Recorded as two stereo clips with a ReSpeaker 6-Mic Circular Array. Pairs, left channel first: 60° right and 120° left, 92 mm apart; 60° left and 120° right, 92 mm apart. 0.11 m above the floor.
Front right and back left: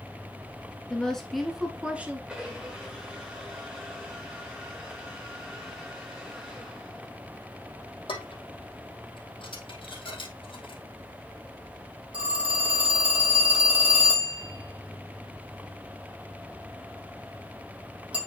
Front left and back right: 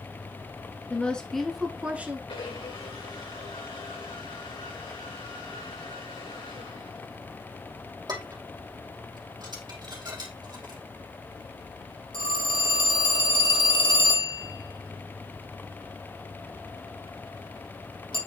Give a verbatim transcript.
The most beautiful portion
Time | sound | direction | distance
0.9 | a woman speaking | 5° left | 1.2 m
2.3 | a blender | 45° left | 4.5 m
8.1 | dishes clattering | 75° right | 2.5 m
12.1 | a phone ringing | 40° left | 3 m